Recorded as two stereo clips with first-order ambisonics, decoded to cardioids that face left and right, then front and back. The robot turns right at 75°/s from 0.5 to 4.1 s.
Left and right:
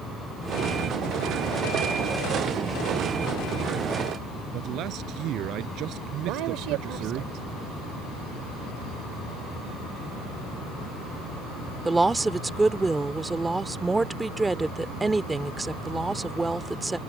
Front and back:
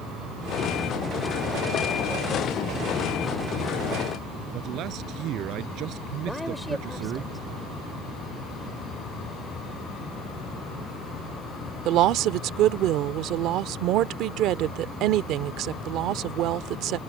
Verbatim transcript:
But last year I just missed a purchaser. The loss of its goodwill was a loss more to be dreaded than anything except the loss of wealth, et cetera.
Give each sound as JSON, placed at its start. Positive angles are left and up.
{"t": 4.5, "sound": "a man speaking", "azimuth_deg": -135}
{"t": 6.2, "sound": "a woman speaking", "azimuth_deg": -90}
{"t": 11.8, "sound": "a woman speaking", "azimuth_deg": -170}